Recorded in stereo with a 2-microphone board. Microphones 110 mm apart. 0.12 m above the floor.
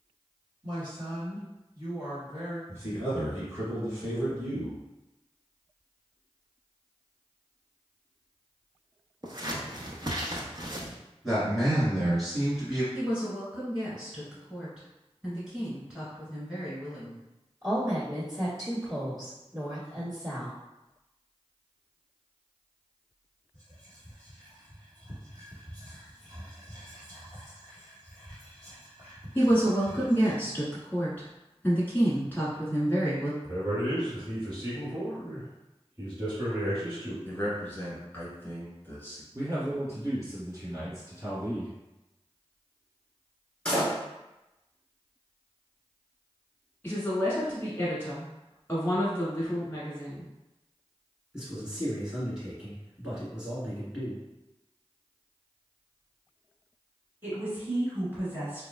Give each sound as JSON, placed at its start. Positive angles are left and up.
{"t": 0.6, "sound": "a woman speaking", "side_deg": -40, "distance_m": 1.8}
{"t": 2.7, "sound": "a man speaking", "side_deg": -20, "distance_m": 1.5}
{"t": 9.2, "sound": "scissors", "side_deg": -40, "distance_m": 0.6}
{"t": 11.2, "sound": "a man speaking", "side_deg": -5, "distance_m": 1.5}
{"t": 12.9, "sound": "a woman speaking", "side_deg": -5, "distance_m": 1.4}
{"t": 17.6, "sound": "a woman speaking", "side_deg": -30, "distance_m": 1.5}
{"t": 23.5, "sound": "whispering", "side_deg": -35, "distance_m": 1.8}
{"t": 29.4, "sound": "a woman speaking", "side_deg": 20, "distance_m": 1.2}
{"t": 33.4, "sound": "a man speaking", "side_deg": -25, "distance_m": 1.9}
{"t": 37.2, "sound": "a man speaking", "side_deg": 20, "distance_m": 1.2}
{"t": 39.3, "sound": "a man speaking", "side_deg": -30, "distance_m": 1.9}
{"t": 43.6, "sound": "a door slam", "side_deg": 10, "distance_m": 1.0}
{"t": 46.8, "sound": "a woman speaking", "side_deg": 20, "distance_m": 1.1}
{"t": 51.3, "sound": "a man speaking", "side_deg": -10, "distance_m": 1.8}
{"t": 57.2, "sound": "a woman speaking", "side_deg": -20, "distance_m": 1.8}